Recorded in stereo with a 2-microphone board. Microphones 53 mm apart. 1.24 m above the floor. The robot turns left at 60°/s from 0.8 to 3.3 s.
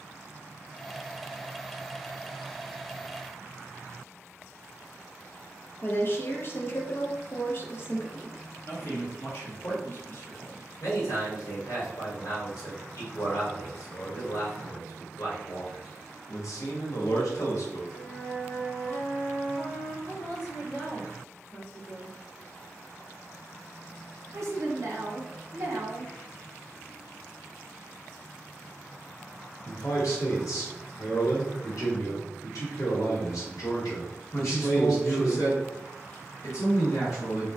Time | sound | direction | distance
5.8 | a woman speaking | 45° left (ahead or behind) | 0.6 m
8.7 | a man speaking | 45° left (ahead or behind) | 0.8 m
10.8 | a man speaking | 65° left (ahead or behind) | 1.3 m
16.3 | a man speaking | 65° left (ahead or behind) | 0.7 m
17.9 | a flute | 25° left (ahead or behind) | 0.9 m
20.0 | a woman speaking | 55° left (ahead or behind) | 0.7 m
24.3 | a woman speaking | 60° right (ahead or behind) | 0.7 m
29.6 | a man speaking | 85° left | 1.1 m
34.3 | a man speaking | 70° left (ahead or behind) | 1.6 m